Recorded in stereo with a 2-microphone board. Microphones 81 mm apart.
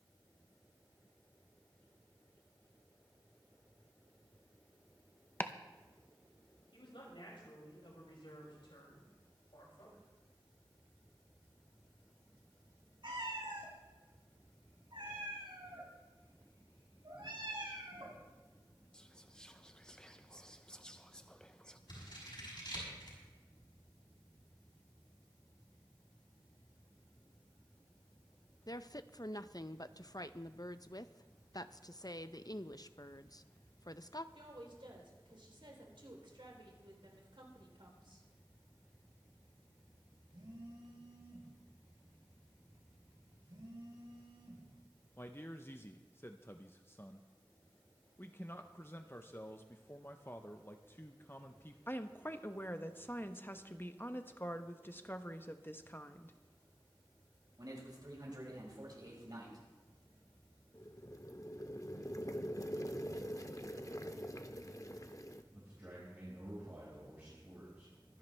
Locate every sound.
5.4 s chopping: 25° left (ahead or behind), 0.7 m
6.7 s a man speaking: 75° left (ahead or behind), 5.5 m
13.0 s a cat meowing: 80° right, 3.5 m
18.9 s whispering: 10° left (ahead or behind), 0.5 m
21.9 s scissors: 65° left (ahead or behind), 6 m
28.7 s a woman speaking: 50° left (ahead or behind), 0.5 m
34.4 s a woman speaking: 75° right (ahead or behind), 3.5 m
40.3 s a phone buzzing: 80° right, 4 m
45.2 s a man speaking: 30° left (ahead or behind), 0.6 m
51.9 s a woman speaking: 25° left (ahead or behind), 0.8 m
57.6 s a man speaking: 50° right (ahead or behind), 4.5 m
60.7 s boiling: 40° left (ahead or behind), 0.6 m
65.5 s a man speaking: 30° right (ahead or behind), 5 m